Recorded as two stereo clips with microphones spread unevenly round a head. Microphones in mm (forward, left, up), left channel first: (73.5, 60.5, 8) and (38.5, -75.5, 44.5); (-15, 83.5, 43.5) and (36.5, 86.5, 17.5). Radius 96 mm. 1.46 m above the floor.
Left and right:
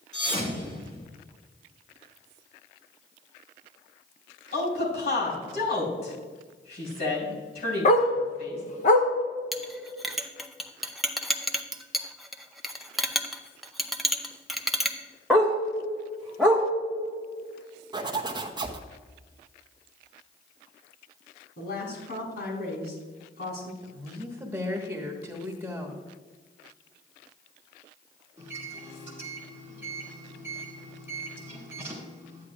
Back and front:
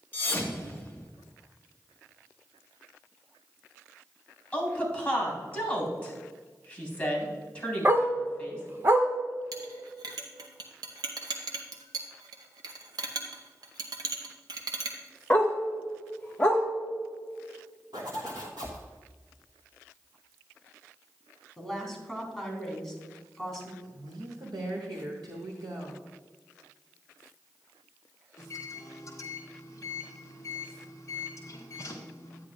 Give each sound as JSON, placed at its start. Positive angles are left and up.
{"t": 0.1, "sound": "a thud", "azimuth_deg": 140, "distance_m": 2.0}
{"t": 4.5, "sound": "a woman speaking", "azimuth_deg": 115, "distance_m": 4.0}
{"t": 7.8, "sound": "a dog barking", "azimuth_deg": 70, "distance_m": 1.2}
{"t": 9.5, "sound": "a clink", "azimuth_deg": -35, "distance_m": 0.6}
{"t": 15.3, "sound": "a dog barking", "azimuth_deg": 180, "distance_m": 1.2}
{"t": 17.9, "sound": "a zipper", "azimuth_deg": -65, "distance_m": 1.0}
{"t": 21.6, "sound": "a woman speaking", "azimuth_deg": 95, "distance_m": 4.0}
{"t": 23.8, "sound": "a woman speaking", "azimuth_deg": -30, "distance_m": 1.3}
{"t": 28.4, "sound": "a microwave", "azimuth_deg": 180, "distance_m": 1.3}